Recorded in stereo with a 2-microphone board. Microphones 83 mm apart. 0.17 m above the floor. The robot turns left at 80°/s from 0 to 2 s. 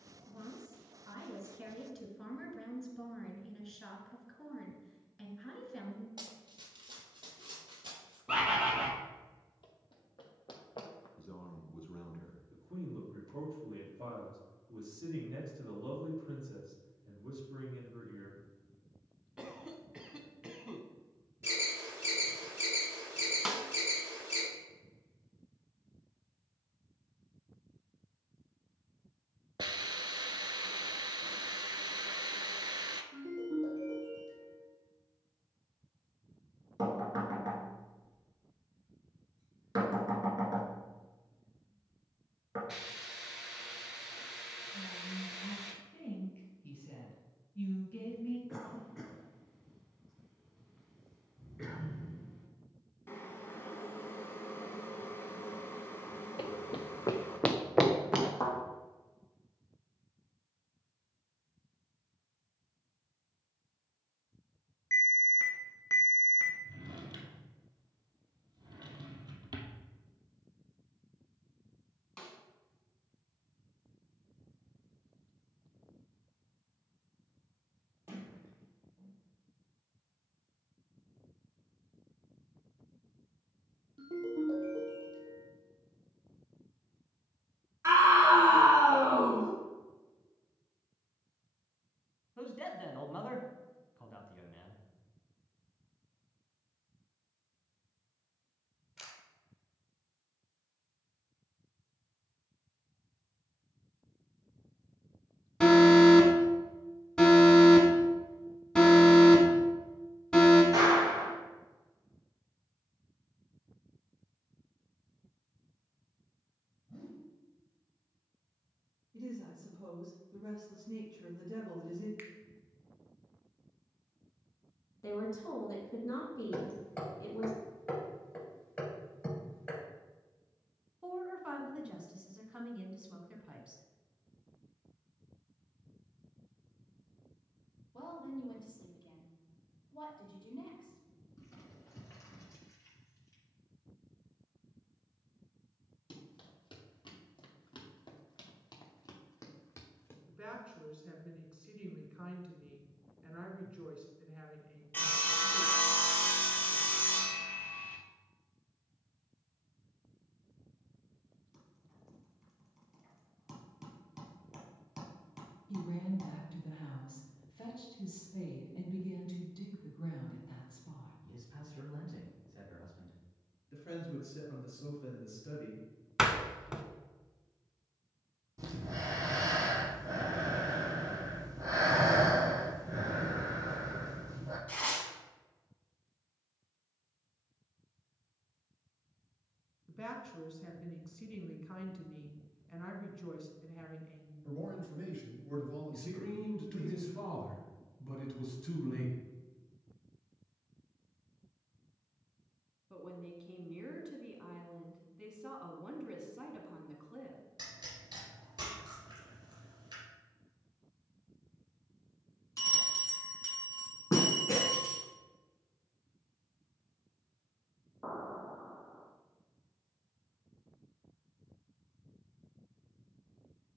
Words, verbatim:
Once I was carried to Farmer Brown's barn in a shock of corn, and I found His arm was round her. The queen looked reproachfully at Files, who was sitting next to the lovely princess and whispering in her ear. Um, I think, he said, you gave me. Oh! Who's dead then, old mother? Called out the young man. It is, I suppose, the restless nature of the devil that is in. They were told it could not be. It was. Four or five of the justices are coming in to smoke their pipes. Well, then you went to sleep again. What did you do next? The bachelors have been exceedingly kind to me, and I rejoice at having a wonderful sleep. He ran back to the house, fetched his spade, and began to dig the ground at that spot. He is past relenting, said her husband. The friends would sit on the sofa in the study. The bachelors have been exceedingly kind to me, and I rejoice at having a... For more information or to volunteer... He screamed to his father, but it was too late. But when they came nearer to the island, they saw a wondrous sight upon the cliff.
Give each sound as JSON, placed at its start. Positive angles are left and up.
{"t": 0.3, "sound": "a woman speaking", "azimuth_deg": -45, "distance_m": 1.9}
{"t": 6.2, "sound": "running footsteps", "side_deg": -60, "distance_m": 1.1}
{"t": 8.3, "sound": "a bird", "side_deg": -10, "distance_m": 1.7}
{"t": 9.6, "sound": "running footsteps", "side_deg": 90, "distance_m": 2.5}
{"t": 11.2, "sound": "a man speaking", "side_deg": 15, "distance_m": 1.2}
{"t": 12.5, "sound": "a man speaking", "side_deg": -50, "distance_m": 3.0}
{"t": 19.4, "sound": "a cough", "side_deg": -10, "distance_m": 1.1}
{"t": 21.4, "sound": "an alarm", "side_deg": -35, "distance_m": 3.5}
{"t": 23.4, "sound": "a snare drum", "side_deg": -5, "distance_m": 0.9}
{"t": 29.6, "sound": "a hiss", "side_deg": -65, "distance_m": 0.5}
{"t": 33.1, "sound": "a ringtone", "side_deg": -55, "distance_m": 3.5}
{"t": 36.8, "sound": "knocking", "side_deg": -50, "distance_m": 1.9}
{"t": 42.7, "sound": "a hiss", "side_deg": -5, "distance_m": 1.3}
{"t": 44.7, "sound": "a woman speaking", "side_deg": 25, "distance_m": 3.0}
{"t": 48.5, "sound": "a cough", "side_deg": 0, "distance_m": 1.2}
{"t": 53.1, "sound": "boiling", "side_deg": 30, "distance_m": 0.8}
{"t": 56.4, "sound": "running footsteps", "side_deg": 75, "distance_m": 1.0}
{"t": 58.4, "sound": "a thud", "side_deg": 45, "distance_m": 2.0}
{"t": 64.9, "sound": "an alarm", "side_deg": 40, "distance_m": 1.3}
{"t": 66.7, "sound": "a drawer", "side_deg": -60, "distance_m": 1.1}
{"t": 72.2, "sound": "a snare drum", "side_deg": 10, "distance_m": 1.5}
{"t": 78.1, "sound": "a sliding door", "side_deg": -35, "distance_m": 3.0}
{"t": 84.0, "sound": "a ringtone", "side_deg": -70, "distance_m": 2.0}
{"t": 87.8, "sound": "a scream", "side_deg": -35, "distance_m": 2.0}
{"t": 92.4, "sound": "a man speaking", "side_deg": 15, "distance_m": 1.0}
{"t": 99.0, "sound": "a camera shutter", "side_deg": 0, "distance_m": 1.4}
{"t": 105.6, "sound": "an alarm", "side_deg": 10, "distance_m": 1.4}
{"t": 110.7, "sound": "a clap", "side_deg": -45, "distance_m": 3.0}
{"t": 116.9, "sound": "a whoosh", "side_deg": 5, "distance_m": 2.0}
{"t": 119.1, "sound": "a woman speaking", "side_deg": -45, "distance_m": 3.5}
{"t": 122.2, "sound": "a finger snap", "side_deg": -25, "distance_m": 1.0}
{"t": 125.0, "sound": "a woman speaking", "side_deg": 40, "distance_m": 2.0}
{"t": 126.5, "sound": "hammering", "side_deg": 20, "distance_m": 2.0}
{"t": 131.0, "sound": "a woman speaking", "side_deg": -15, "distance_m": 1.4}
{"t": 137.9, "sound": "a woman speaking", "side_deg": 70, "distance_m": 3.0}
{"t": 141.4, "sound": "crumpling", "side_deg": 40, "distance_m": 2.5}
{"t": 146.1, "sound": "running footsteps", "side_deg": 85, "distance_m": 3.0}
{"t": 150.3, "sound": "a woman speaking", "side_deg": -10, "distance_m": 1.5}
{"t": 154.9, "sound": "sawing", "side_deg": 20, "distance_m": 1.1}
{"t": 161.5, "sound": "typing on a keyboard", "side_deg": -5, "distance_m": 2.5}
{"t": 165.7, "sound": "a woman speaking", "side_deg": 65, "distance_m": 3.0}
{"t": 171.2, "sound": "a man speaking", "side_deg": -55, "distance_m": 3.0}
{"t": 173.7, "sound": "a man speaking", "side_deg": 40, "distance_m": 3.0}
{"t": 176.2, "sound": "a door slam", "side_deg": -5, "distance_m": 0.8}
{"t": 178.6, "sound": "breathing", "side_deg": -45, "distance_m": 1.5}
{"t": 184.7, "sound": "tearing paper", "side_deg": 15, "distance_m": 1.4}
{"t": 189.9, "sound": "a woman speaking", "side_deg": 5, "distance_m": 1.3}
{"t": 194.4, "sound": "a man speaking", "side_deg": -30, "distance_m": 3.0}
{"t": 195.9, "sound": "a man speaking", "side_deg": 5, "distance_m": 2.5}
{"t": 202.9, "sound": "a woman speaking", "side_deg": -5, "distance_m": 1.4}
{"t": 207.6, "sound": "a pop", "side_deg": -60, "distance_m": 3.0}
{"t": 212.6, "sound": "a bell", "side_deg": 40, "distance_m": 2.0}
{"t": 218.0, "sound": "an explosion", "side_deg": -15, "distance_m": 1.6}